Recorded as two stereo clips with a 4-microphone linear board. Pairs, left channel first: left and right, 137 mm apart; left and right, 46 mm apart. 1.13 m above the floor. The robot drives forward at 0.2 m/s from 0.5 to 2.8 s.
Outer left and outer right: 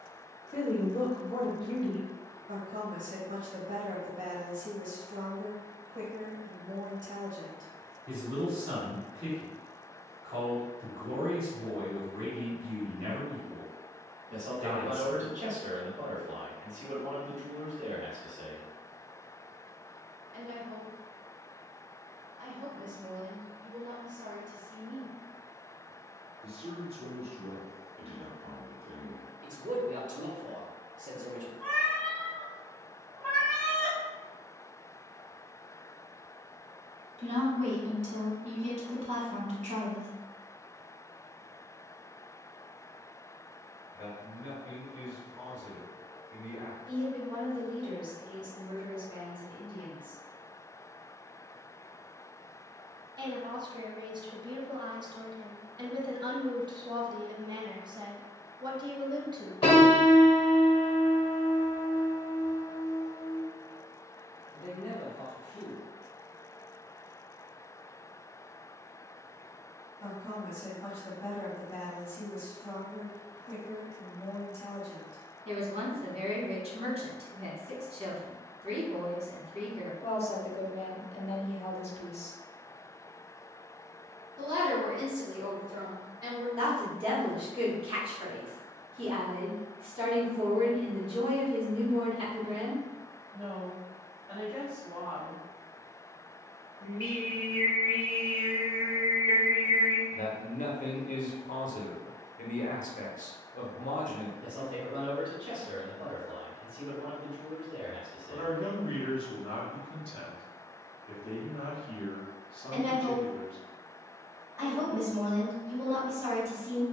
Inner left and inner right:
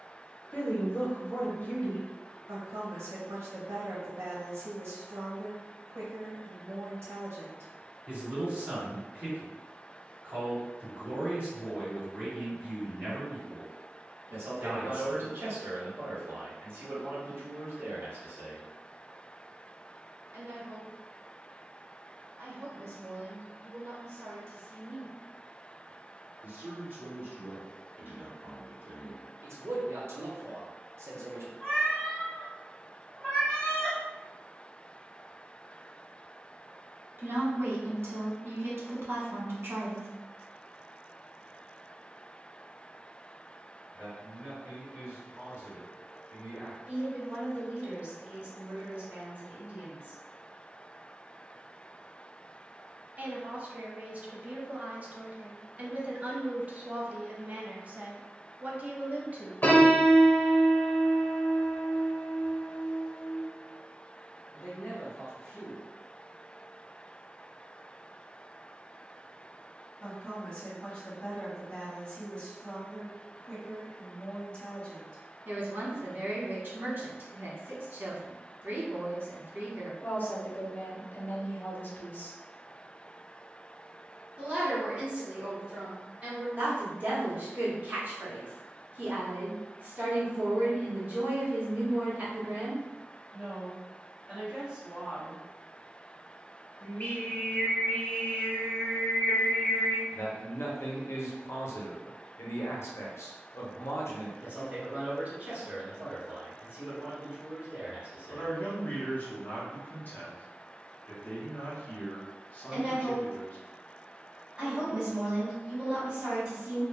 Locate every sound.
0.5 s a woman speaking: 40° left (ahead or behind), 0.7 m; by 2.1 s 30° left (ahead or behind), 0.8 m
2.5 s a woman speaking: 70° right (ahead or behind), 1.0 m
8.1 s a man speaking: 35° right (ahead or behind), 1.5 m
14.3 s a man speaking: 60° right (ahead or behind), 1.1 m
20.3 s a woman speaking: 70° right (ahead or behind), 0.9 m
26.4 s a man speaking: 45° right (ahead or behind), 0.9 m
29.4 s a man speaking: 70° right (ahead or behind), 0.7 m
31.6 s a cat meowing: 10° left (ahead or behind), 1.5 m
37.2 s a woman speaking: 55° right (ahead or behind), 0.8 m
43.9 s a man speaking: 40° right (ahead or behind), 1.4 m
46.9 s a woman speaking: 35° right (ahead or behind), 1.4 m
53.2 s a woman speaking: 35° right (ahead or behind), 0.5 m
59.6 s a piano: 40° left (ahead or behind), 0.8 m
64.5 s a man speaking: 50° left (ahead or behind), 0.8 m
70.0 s a woman speaking: 25° left (ahead or behind), 1.5 m
75.5 s a woman speaking: 50° right (ahead or behind), 0.9 m
80.0 s a woman speaking: 45° left (ahead or behind), 0.5 m
84.4 s a woman speaking: 30° right (ahead or behind), 1.3 m
86.6 s a woman speaking: 40° right (ahead or behind), 1.3 m
93.3 s a woman speaking: 15° right (ahead or behind), 1.5 m
96.8 s singing: 35° left (ahead or behind), 0.8 m
100.1 s a man speaking: 70° left (ahead or behind), 0.6 m
104.4 s a man speaking: 35° right (ahead or behind), 1.3 m
108.3 s a man speaking: 40° left (ahead or behind), 1.0 m
112.7 s a woman speaking: 20° right (ahead or behind), 1.5 m